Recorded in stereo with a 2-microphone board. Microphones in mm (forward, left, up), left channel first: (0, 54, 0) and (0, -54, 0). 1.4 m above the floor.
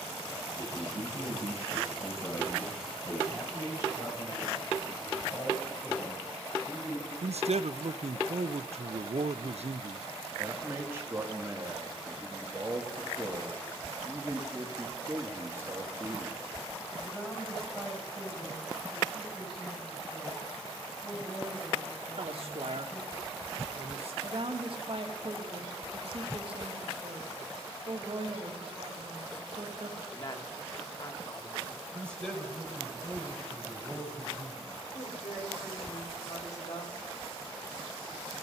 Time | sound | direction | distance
0.6 | a man speaking | 70° left (ahead or behind) | 10 m
3.3 | a man speaking | 30° left (ahead or behind) | 7.5 m
7.2 | a man speaking | 75° right (ahead or behind) | 0.5 m
10.4 | a man speaking | 20° right (ahead or behind) | 1.8 m
17.0 | a woman speaking | 5° left (ahead or behind) | 7.5 m
22.2 | a man speaking | 75° right (ahead or behind) | 1.1 m
24.2 | a woman speaking | 55° right (ahead or behind) | 2.5 m
30.1 | a woman speaking | 40° left (ahead or behind) | 1.9 m
31.9 | a man speaking | 10° left (ahead or behind) | 5 m
34.9 | a woman speaking | 85° left | 4.5 m